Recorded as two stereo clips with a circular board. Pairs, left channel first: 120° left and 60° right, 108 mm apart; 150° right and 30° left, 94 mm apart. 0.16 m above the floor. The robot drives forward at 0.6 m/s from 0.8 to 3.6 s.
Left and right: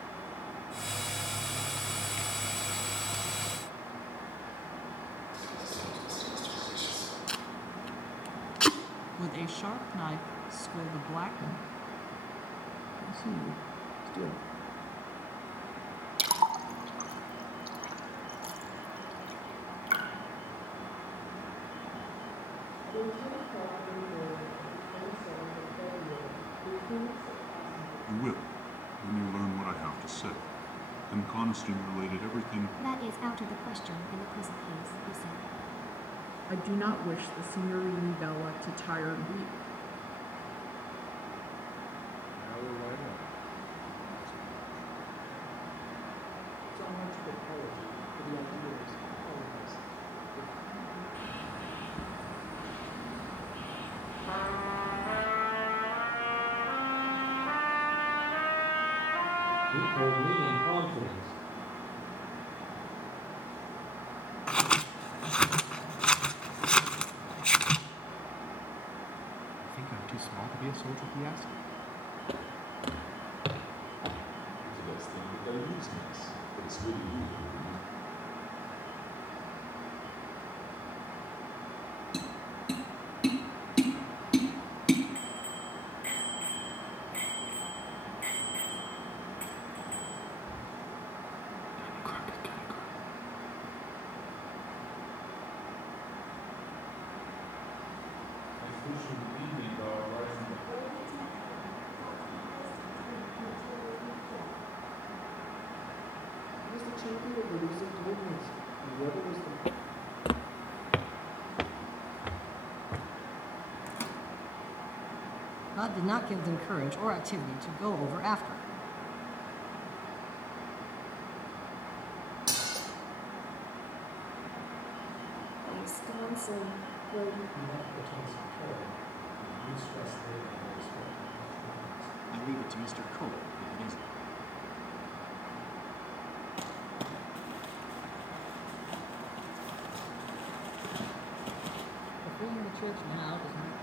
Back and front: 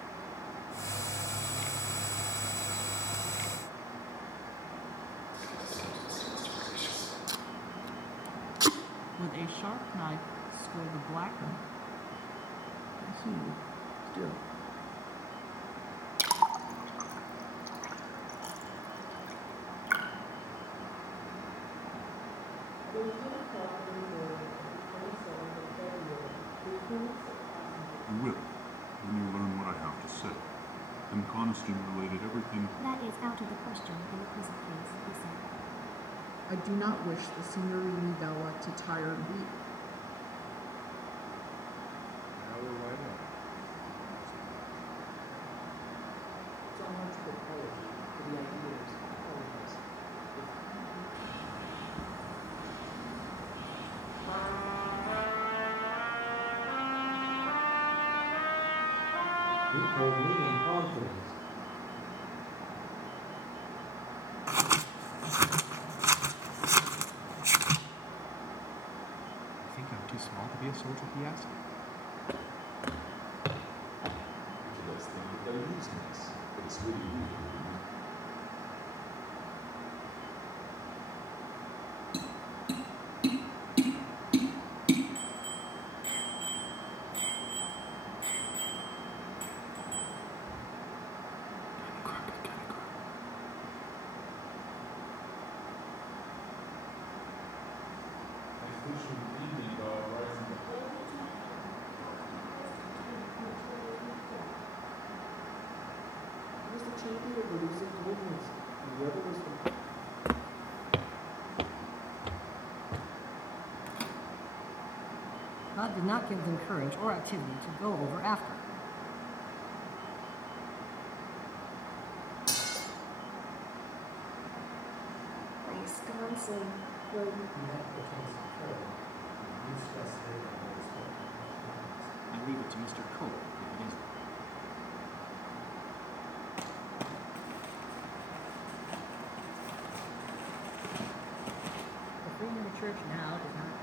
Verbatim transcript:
With a sharp knife, score the blacken. Let's see. Let's do it. You will, when you learn what I have to say. And Coniston related everything. That is out of the question in the present case, he said. I do not wish the Signorini Bella to tire and weep. Now we're right on. So much for poetry, for the ideas of poems. You told me in confidence. Too small to be a soldier, he asked. It's the best thing that they're using us, but it's really you. But did not give them courage or activity to go over after. Wisconsin, where you I leave it to Mister Cole, if it isn't. Performing the church now does not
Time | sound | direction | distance
5.3 | whispering | 80° right | 2.5 m
7.3 | tape being pulled | 40° left | 0.8 m
9.2 | a woman speaking | 30° left | 1.1 m
11.4 | a man speaking | 100° left | 2.0 m
16.2 | a splash | 35° right | 1.6 m
22.9 | a woman speaking | 150° left | 4.5 m
28.1 | a man speaking | 30° left | 1.4 m
32.8 | a woman speaking | 35° left | 1.1 m
36.5 | a woman speaking | 5° left | 2 m
42.3 | a man speaking | 75° left | 1.9 m
46.8 | a woman speaking | 165° left | 6 m
51.1 | a bird | 60° left | 1.9 m
54.3 | a trumpet | 175° right | 9 m
59.7 | a man speaking | 20° right | 4.5 m
64.5 | scissors | 45° left | 0.6 m
69.6 | a man speaking | 105° right | 1.0 m
72.3 | footsteps | 35° right | 2.5 m
74.6 | a man speaking | 75° left | 6 m
76.8 | a phone buzzing | 35° right | 1.7 m
82.1 | tapping | 35° left | 2.5 m
85.2 | a bicycle bell | 45° left | 10 m
90.5 | a thud | 160° left | 6 m
91.8 | whispering | straight behind | 1.5 m
98.6 | a man speaking | 170° left | 8 m
100.7 | a woman speaking | 130° right | 9 m
106.7 | a man speaking | 75° left | 5.5 m
109.7 | footsteps | 120° left | 0.8 m
113.9 | a microwave | 155° left | 1.0 m
115.8 | a man speaking | 135° right | 1.1 m
122.5 | dishes clattering | 110° right | 4.5 m
125.7 | a woman speaking | 110° left | 3.5 m
127.5 | a man speaking | 150° left | 7 m
132.3 | a man speaking | 55° left | 1.6 m
136.6 | crumpling | 35° right | 3 m
142.2 | a man speaking | 145° left | 2 m